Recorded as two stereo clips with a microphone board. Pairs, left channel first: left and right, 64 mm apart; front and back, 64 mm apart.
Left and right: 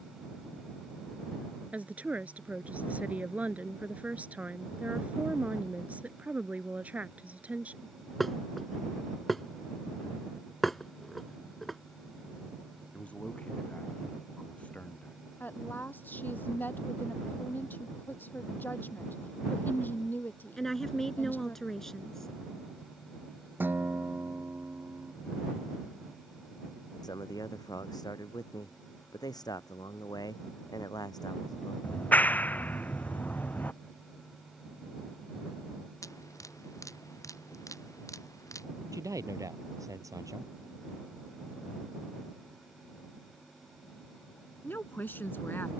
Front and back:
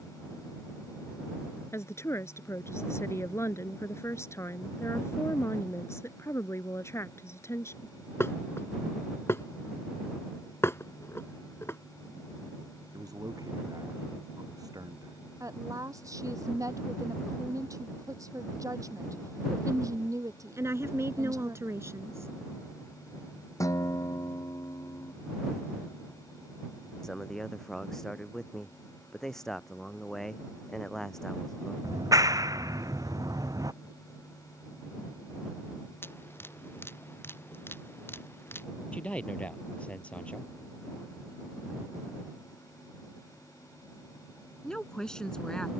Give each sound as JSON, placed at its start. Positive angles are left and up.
{"t": 1.7, "sound": "a woman speaking", "azimuth_deg": -30}
{"t": 8.2, "sound": "dishes clattering", "azimuth_deg": 5}
{"t": 12.9, "sound": "a man speaking", "azimuth_deg": 160}
{"t": 15.4, "sound": "a woman speaking", "azimuth_deg": 150}
{"t": 20.6, "sound": "a woman speaking", "azimuth_deg": 175}
{"t": 23.6, "sound": "a guitar", "azimuth_deg": -30}
{"t": 27.0, "sound": "a man speaking", "azimuth_deg": 85}
{"t": 31.8, "sound": "a clap", "azimuth_deg": 155}
{"t": 36.0, "sound": "dripping", "azimuth_deg": 55}
{"t": 38.9, "sound": "a man speaking", "azimuth_deg": -70}
{"t": 44.6, "sound": "a woman speaking", "azimuth_deg": 70}